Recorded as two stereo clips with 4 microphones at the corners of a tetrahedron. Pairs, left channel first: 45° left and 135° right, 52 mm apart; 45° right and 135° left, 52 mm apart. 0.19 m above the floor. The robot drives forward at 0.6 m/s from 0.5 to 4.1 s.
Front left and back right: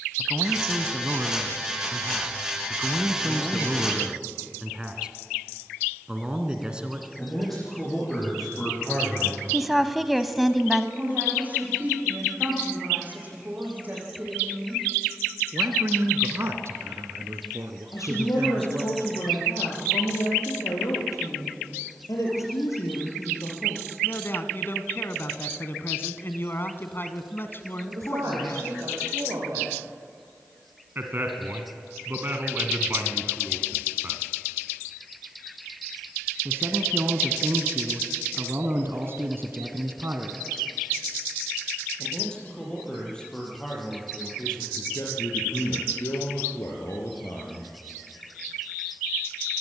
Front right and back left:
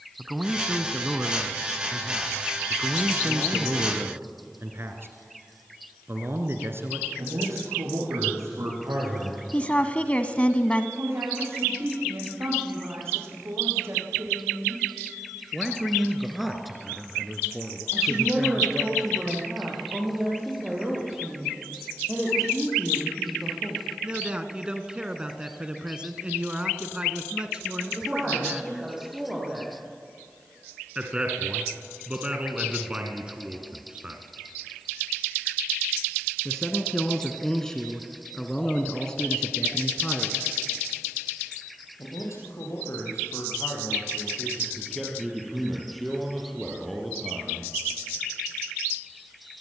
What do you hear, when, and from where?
0.2 s a man speaking: 175° right, 1.1 m; by 3.7 s straight behind, 2.5 m
2.7 s a man speaking: 145° left, 1.7 m; by 7.1 s 160° left, 2.5 m
7.2 s a man speaking: 130° left, 10 m
9.5 s a woman speaking: 45° right, 1.2 m
11.0 s a woman speaking: 170° left, 9 m
15.5 s a man speaking: 135° right, 2.5 m
17.9 s a woman speaking: 55° left, 5.5 m
24.0 s a man speaking: 70° left, 1.7 m
27.9 s a woman speaking: 145° right, 7 m
30.9 s a man speaking: 160° right, 2 m
36.5 s a man speaking: 120° right, 1.6 m
42.0 s a man speaking: 25° right, 6.5 m
44.8 s a man speaking: 40° left, 4 m